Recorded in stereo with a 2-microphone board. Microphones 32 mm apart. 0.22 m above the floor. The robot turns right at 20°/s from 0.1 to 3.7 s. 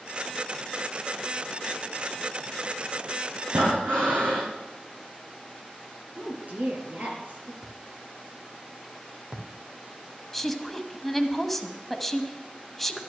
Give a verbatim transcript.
dear, yes. She's quick and impulsive, but she, she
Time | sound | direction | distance
3.5 | breathing | 90° right | 3 m
6.2 | a woman speaking | 55° right (ahead or behind) | 3.5 m
7.6 | a thud | 25° right (ahead or behind) | 2.5 m
10.3 | a woman speaking | 5° left (ahead or behind) | 1.2 m